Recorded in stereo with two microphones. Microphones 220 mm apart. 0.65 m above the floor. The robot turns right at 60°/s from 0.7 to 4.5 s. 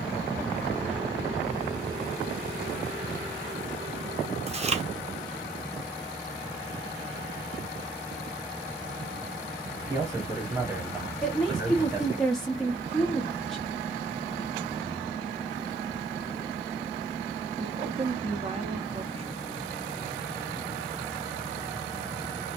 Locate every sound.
4.5 s chewing: 30° right (ahead or behind), 0.6 m
9.9 s a man speaking: 10° right (ahead or behind), 0.8 m
11.2 s a woman speaking: centre (ahead or behind), 0.7 m
17.6 s a woman speaking: 30° right (ahead or behind), 0.5 m